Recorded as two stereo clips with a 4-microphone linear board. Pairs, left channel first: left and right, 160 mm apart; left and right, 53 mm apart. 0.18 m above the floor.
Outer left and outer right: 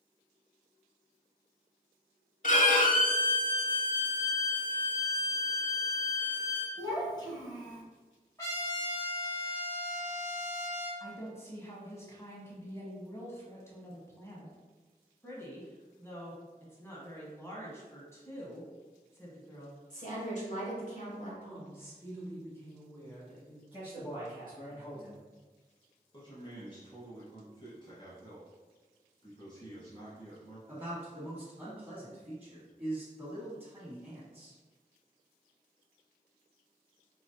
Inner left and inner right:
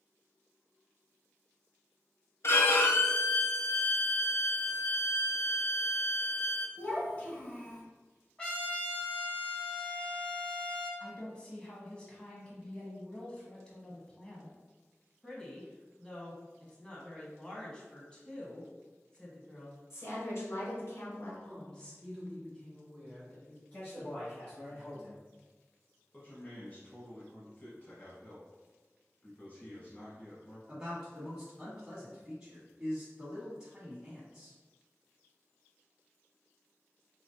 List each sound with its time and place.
2.4 s a violin: 55° left (ahead or behind), 0.7 m
6.8 s a child speaking: 25° left (ahead or behind), 1.5 m
8.4 s a trumpet: 20° left (ahead or behind), 1.6 m
11.0 s a woman speaking: 15° left (ahead or behind), 1.0 m
15.2 s a woman speaking: 15° left (ahead or behind), 1.3 m
19.9 s a woman speaking: 55° left (ahead or behind), 1.9 m
21.4 s a woman speaking: 15° left (ahead or behind), 1.5 m
23.7 s a man speaking: 30° left (ahead or behind), 1.8 m
26.1 s a man speaking: 30° left (ahead or behind), 1.2 m
30.7 s a man speaking: 10° right (ahead or behind), 1.2 m